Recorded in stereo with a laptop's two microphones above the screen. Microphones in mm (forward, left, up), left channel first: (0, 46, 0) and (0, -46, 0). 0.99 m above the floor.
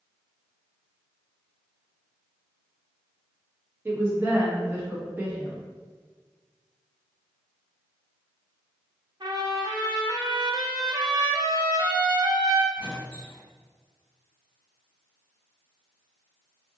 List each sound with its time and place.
3.9 s a woman speaking: 25° right (ahead or behind), 1.5 m
9.2 s a trumpet: 50° right (ahead or behind), 0.6 m
12.8 s a squeak: 70° left (ahead or behind), 1.8 m